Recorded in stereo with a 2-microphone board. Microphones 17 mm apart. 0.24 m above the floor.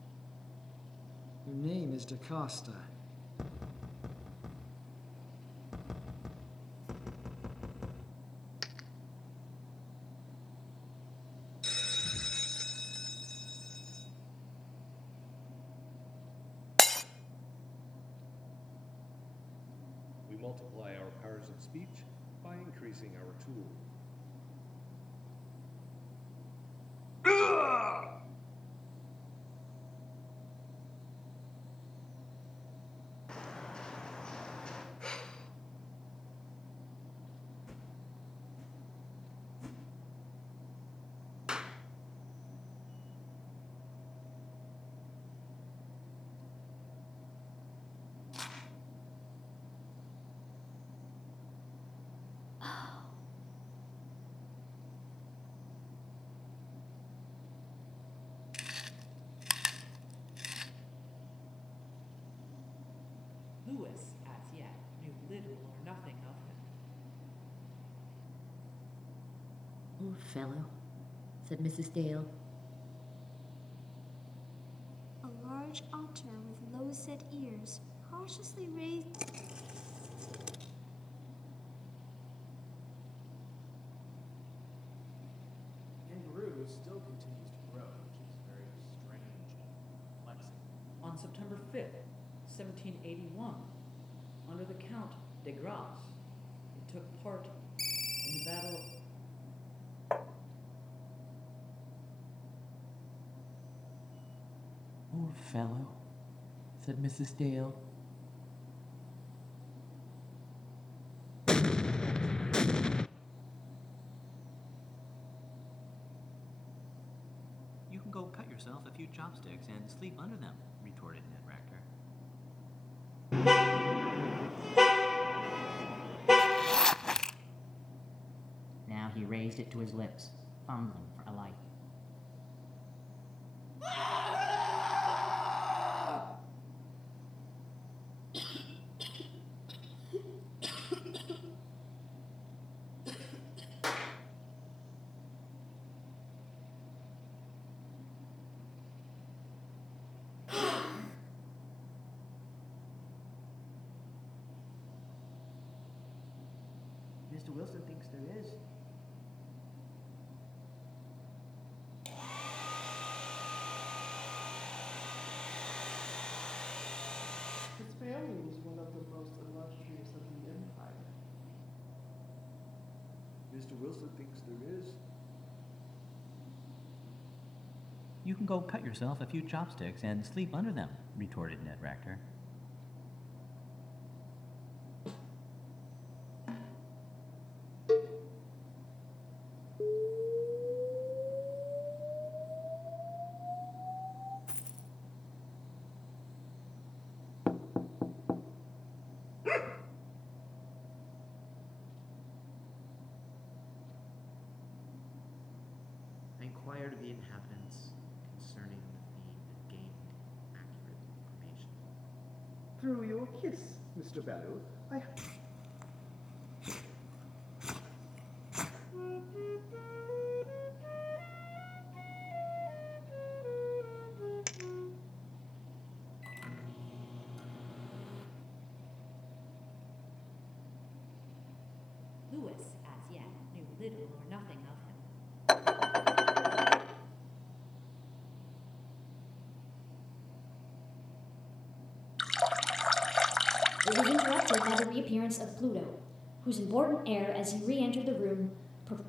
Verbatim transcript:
Your name is DaCosta. We multiply our powers of speech by increasing our tools. Lewis, as yet, knew little or nothing of him. Poor fellow, said Missus Dale. A large otter with low-set ears cautiously raised... Kangaroo still continues to grow, which is very strange and perplexing. On September fifth, seventeen eighty-one, under the Count de Grasse, he took part in the Battle of... Poor fellow, said Missus Dale. You can go cut yourself a few chopsticks and sleep under them, retorted Ned Rector. Now he raised it to his lips, fumbling for a light. Mister Wilson thinks there is. His family was one of the most illustrious of the Empire. Mister Wilson thinks there is. You can go cut yourself a few chopsticks and sleep under them, retorted Ned Rector. I inquired of the inhabitants concerning the theme and gained accurate information. Through your kiss, Mister Barrow, I... Lewis, as yet, knew little or nothing of him. It was interrupted by the reappearance of Pluto, whose important air as he re-entered the room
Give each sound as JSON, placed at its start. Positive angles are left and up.
{"t": 1.5, "sound": "a man speaking", "side_deg": -20, "distance_m": 2.0}
{"t": 3.4, "sound": "tapping", "side_deg": -20, "distance_m": 7.5}
{"t": 8.6, "sound": "a dropped coin", "side_deg": 0, "distance_m": 0.9}
{"t": 11.6, "sound": "a bell", "side_deg": 35, "distance_m": 1.3}
{"t": 16.8, "sound": "breaking glass", "side_deg": 15, "distance_m": 0.7}
{"t": 20.3, "sound": "a man speaking", "side_deg": -70, "distance_m": 4.5}
{"t": 27.2, "sound": "a scream", "side_deg": 55, "distance_m": 2.0}
{"t": 33.3, "sound": "footsteps", "side_deg": 65, "distance_m": 9.5}
{"t": 35.0, "sound": "breathing", "side_deg": 65, "distance_m": 2.5}
{"t": 37.7, "sound": "a whoosh", "side_deg": 10, "distance_m": 7.0}
{"t": 41.5, "sound": "a clap", "side_deg": -60, "distance_m": 2.5}
{"t": 48.3, "sound": "crumpling", "side_deg": 10, "distance_m": 7.0}
{"t": 52.6, "sound": "whispering", "side_deg": 80, "distance_m": 8.5}
{"t": 58.5, "sound": "chewing", "side_deg": -30, "distance_m": 1.2}
{"t": 63.6, "sound": "a woman speaking", "side_deg": -40, "distance_m": 6.0}
{"t": 70.0, "sound": "a woman speaking", "side_deg": -70, "distance_m": 3.0}
{"t": 75.2, "sound": "a woman speaking", "side_deg": -50, "distance_m": 2.5}
{"t": 79.1, "sound": "a bird", "side_deg": -70, "distance_m": 6.5}
{"t": 86.1, "sound": "a man speaking", "side_deg": 15, "distance_m": 9.0}
{"t": 91.0, "sound": "a man speaking", "side_deg": 75, "distance_m": 5.5}
{"t": 97.8, "sound": "a ringtone", "side_deg": 20, "distance_m": 1.7}
{"t": 100.1, "sound": "tapping", "side_deg": -25, "distance_m": 0.8}
{"t": 105.1, "sound": "a woman speaking", "side_deg": -40, "distance_m": 1.5}
{"t": 111.5, "sound": "an explosion", "side_deg": 60, "distance_m": 0.6}
{"t": 117.9, "sound": "a man speaking", "side_deg": 20, "distance_m": 2.0}
{"t": 123.3, "sound": "a car horn", "side_deg": -20, "distance_m": 2.0}
{"t": 126.4, "sound": "a zipper", "side_deg": 35, "distance_m": 0.6}
{"t": 128.9, "sound": "a man speaking", "side_deg": -35, "distance_m": 1.7}
{"t": 133.8, "sound": "a scream", "side_deg": 25, "distance_m": 5.5}
{"t": 138.3, "sound": "a cough", "side_deg": -30, "distance_m": 7.0}
{"t": 143.8, "sound": "a clap", "side_deg": -5, "distance_m": 9.0}
{"t": 150.5, "sound": "a gasp", "side_deg": -25, "distance_m": 4.0}
{"t": 157.3, "sound": "a man speaking", "side_deg": 20, "distance_m": 2.0}
{"t": 162.1, "sound": "a hair dryer", "side_deg": 70, "distance_m": 4.5}
{"t": 167.8, "sound": "a woman speaking", "side_deg": 70, "distance_m": 8.0}
{"t": 173.5, "sound": "a man speaking", "side_deg": 35, "distance_m": 5.0}
{"t": 178.2, "sound": "a man speaking", "side_deg": -5, "distance_m": 1.2}
{"t": 185.1, "sound": "a snare drum", "side_deg": -55, "distance_m": 3.5}
{"t": 186.5, "sound": "a snare drum", "side_deg": 70, "distance_m": 7.5}
{"t": 187.9, "sound": "a cowbell", "side_deg": 5, "distance_m": 3.5}
{"t": 189.8, "sound": "an explosion", "side_deg": -30, "distance_m": 1.4}
{"t": 194.5, "sound": "a dropped coin", "side_deg": -70, "distance_m": 3.0}
{"t": 197.5, "sound": "knocking", "side_deg": 25, "distance_m": 0.9}
{"t": 199.4, "sound": "a dog barking", "side_deg": 5, "distance_m": 2.0}
{"t": 206.4, "sound": "a man speaking", "side_deg": 65, "distance_m": 4.0}
{"t": 212.8, "sound": "a man speaking", "side_deg": -70, "distance_m": 3.5}
{"t": 215.2, "sound": "a whoosh", "side_deg": -35, "distance_m": 2.5}
{"t": 218.9, "sound": "a flute", "side_deg": 45, "distance_m": 1.1}
{"t": 224.5, "sound": "a dropped coin", "side_deg": -50, "distance_m": 1.5}
{"t": 226.2, "sound": "a microwave", "side_deg": 20, "distance_m": 5.5}
{"t": 232.3, "sound": "a woman speaking", "side_deg": -30, "distance_m": 6.5}
{"t": 235.5, "sound": "dishes clattering", "side_deg": 35, "distance_m": 0.8}
{"t": 242.2, "sound": "a running tap", "side_deg": 20, "distance_m": 0.7}
{"t": 243.8, "sound": "a woman speaking", "side_deg": 20, "distance_m": 7.0}